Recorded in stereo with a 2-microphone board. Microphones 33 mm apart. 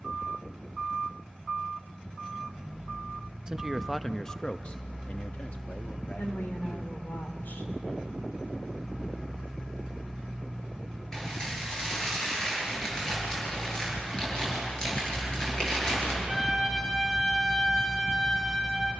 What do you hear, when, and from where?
3.5 s a man speaking: 20° right (ahead or behind), 0.6 m; by 6.9 s 65° left (ahead or behind), 1.7 m
6.2 s a woman speaking: 75° left (ahead or behind), 2.5 m
11.1 s dishes clattering: 20° left (ahead or behind), 9 m
16.2 s a trumpet: centre (ahead or behind), 8.5 m